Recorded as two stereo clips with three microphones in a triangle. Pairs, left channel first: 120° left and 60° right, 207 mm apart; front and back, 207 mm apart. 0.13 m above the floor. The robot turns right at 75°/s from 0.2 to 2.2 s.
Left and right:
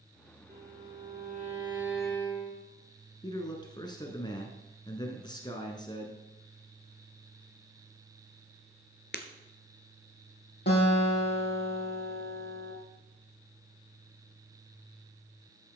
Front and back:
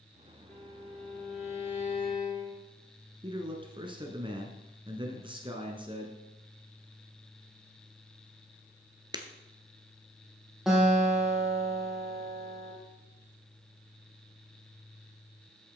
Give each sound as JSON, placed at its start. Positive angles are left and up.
{"t": 0.5, "sound": "a violin", "azimuth_deg": -85, "distance_m": 3.0}
{"t": 3.2, "sound": "a man speaking", "azimuth_deg": 155, "distance_m": 1.1}
{"t": 9.1, "sound": "breaking glass", "azimuth_deg": 115, "distance_m": 0.8}
{"t": 10.7, "sound": "a guitar", "azimuth_deg": 90, "distance_m": 3.5}